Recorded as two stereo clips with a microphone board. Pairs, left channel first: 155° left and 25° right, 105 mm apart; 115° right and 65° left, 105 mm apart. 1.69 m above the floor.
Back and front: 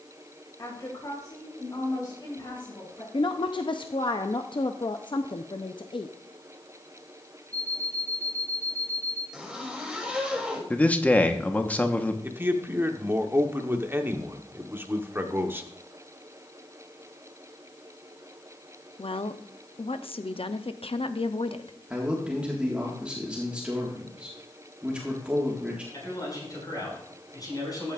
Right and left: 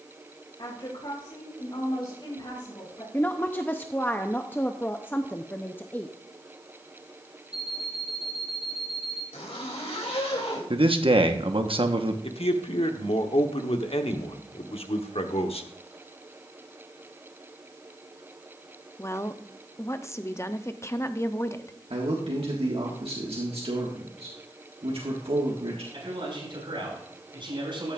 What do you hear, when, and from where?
0.6 s a woman speaking: 150° right, 2 m
3.1 s a woman speaking: straight behind, 0.6 m
7.5 s an alarm clock: 10° right, 1.3 m
9.3 s a zipper: 105° right, 3 m
10.7 s a man speaking: 85° left, 1.1 m
12.2 s a man speaking: 90° right, 1.2 m
19.0 s a woman speaking: 175° right, 0.7 m
21.9 s a man speaking: 55° left, 1.7 m
25.9 s a man speaking: 105° left, 6 m